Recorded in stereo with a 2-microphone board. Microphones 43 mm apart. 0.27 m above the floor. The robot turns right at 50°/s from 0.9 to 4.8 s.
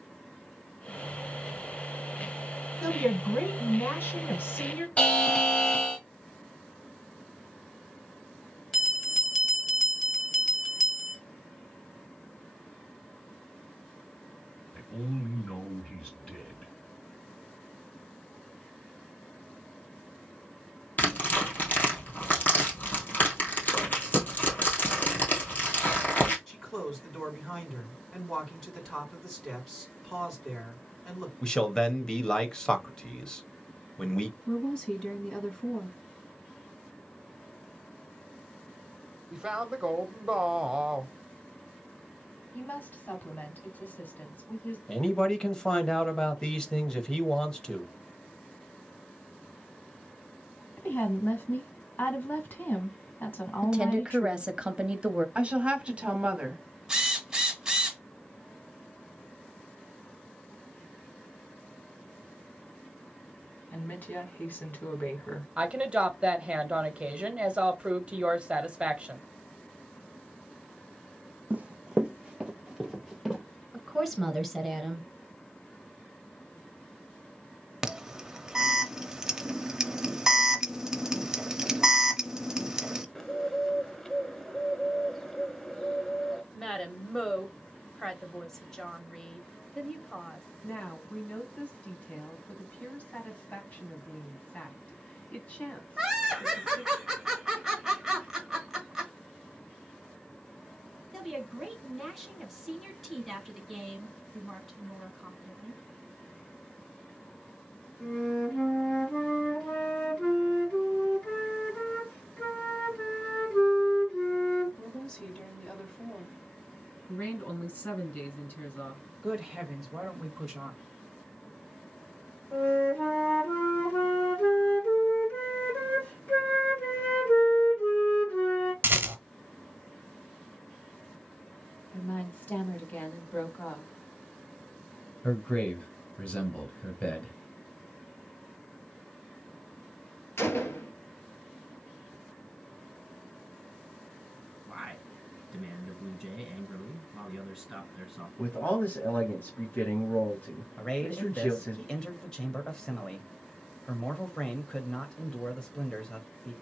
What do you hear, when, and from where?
2.8 s a woman speaking: 20° left, 2.5 m; by 4.9 s 120° left, 2.5 m
5.0 s a buzzer: 30° left (ahead or behind), 1.3 m
8.7 s a bell: 5° left (ahead or behind), 1.5 m
14.7 s a man speaking: 15° left (ahead or behind), 3 m
21.0 s tearing paper: 45° left (ahead or behind), 1.9 m
26.5 s a man speaking: 15° left (ahead or behind), 3 m
31.4 s a man speaking: 20° left (ahead or behind), 0.9 m
34.5 s a woman speaking: 20° left (ahead or behind), 2.5 m
39.3 s a man speaking: 20° right (ahead or behind), 0.9 m
42.5 s a woman speaking: 50° left (ahead or behind), 1.5 m
44.9 s a man speaking: 20° left (ahead or behind), 1.1 m
50.8 s a woman speaking: 55° left (ahead or behind), 1.8 m
53.6 s a woman speaking: 20° right (ahead or behind), 1.1 m
55.4 s a woman speaking: 25° right (ahead or behind), 1.5 m
56.9 s a drill: 15° right (ahead or behind), 1.9 m
63.7 s a woman speaking: 50° left (ahead or behind), 1.8 m
65.6 s a woman speaking: 25° right (ahead or behind), 1.1 m
71.5 s running footsteps: 45° right (ahead or behind), 0.6 m; by 73.4 s 5° left (ahead or behind), 2.5 m
73.7 s a woman speaking: 5° left (ahead or behind), 1.4 m
77.8 s an alarm: 15° right (ahead or behind), 0.6 m
83.2 s a bird: 10° left (ahead or behind), 0.8 m
86.5 s a woman speaking: 15° left (ahead or behind), 1.1 m
90.6 s a woman speaking: 35° left (ahead or behind), 2.5 m
96.0 s laughter: 10° right (ahead or behind), 1.4 m
101.1 s a woman speaking: 5° left (ahead or behind), 2.5 m
108.0 s a flute: 20° left (ahead or behind), 2.5 m
114.8 s a woman speaking: 25° left (ahead or behind), 1.4 m
117.1 s a woman speaking: 40° left (ahead or behind), 3 m
119.2 s a woman speaking: 5° right (ahead or behind), 1.5 m
122.5 s a flute: 40° left (ahead or behind), 2.5 m
128.8 s a rattle: 65° right (ahead or behind), 1.4 m
131.9 s a woman speaking: 50° left (ahead or behind), 1.7 m
135.2 s a man speaking: 35° left (ahead or behind), 2 m
140.4 s a gunshot: 90° left, 0.9 m
144.7 s a man speaking: centre (ahead or behind), 3 m
148.4 s a man speaking: 45° left (ahead or behind), 2 m
150.8 s a man speaking: 20° left (ahead or behind), 1.0 m